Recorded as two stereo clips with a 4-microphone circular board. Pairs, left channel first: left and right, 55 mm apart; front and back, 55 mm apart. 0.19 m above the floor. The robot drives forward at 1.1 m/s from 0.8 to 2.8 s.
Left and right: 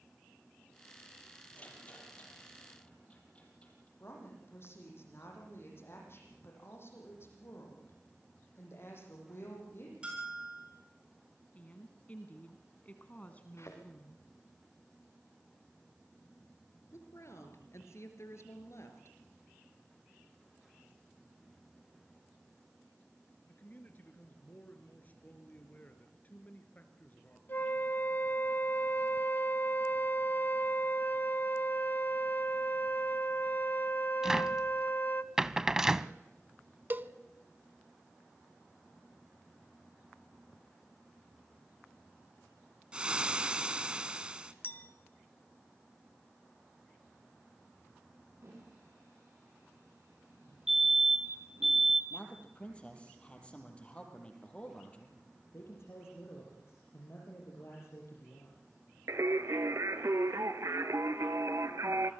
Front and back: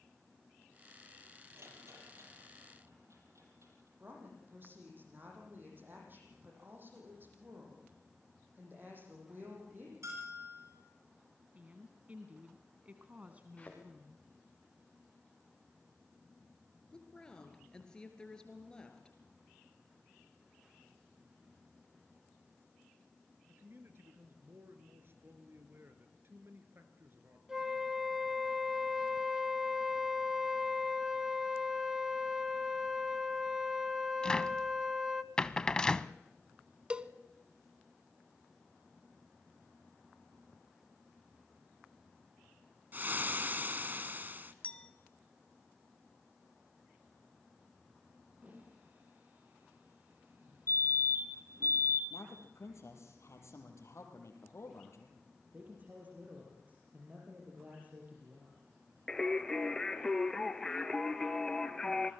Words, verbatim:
Brahman perceives not only its action, but also its world. And as the will is, and indeed it caused no gloom. Look round and see if there is one left. The community becomes more and more strongly aware that too many factors of our Now that the princess had someone to help her make the hole larger, they could tell as little of this, and nothing of the glass they could beyond.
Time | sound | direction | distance
1.5 | a rattle | 150° left | 6 m
4.0 | a woman speaking | 130° left | 9 m
10.0 | a bell | 160° right | 10 m
11.5 | a woman speaking | 135° left | 1.5 m
13.6 | a thud | 70° left | 6.5 m
16.9 | a woman speaking | 75° left | 3.5 m
23.5 | a man speaking | 145° left | 3 m
27.5 | a flute | 105° left | 0.8 m
34.2 | a cupboard door | 35° right | 0.5 m
36.9 | a cowbell | 120° right | 0.7 m
42.9 | frying | 150° right | 1.1 m
44.6 | a clink | 60° left | 1.2 m
48.4 | a whoosh | 120° right | 9 m
50.7 | a fire alarm | 5° right | 5.5 m
52.1 | a man speaking | 25° left | 5 m
55.5 | a man speaking | 125° left | 5.5 m
59.1 | singing | 80° right | 1.1 m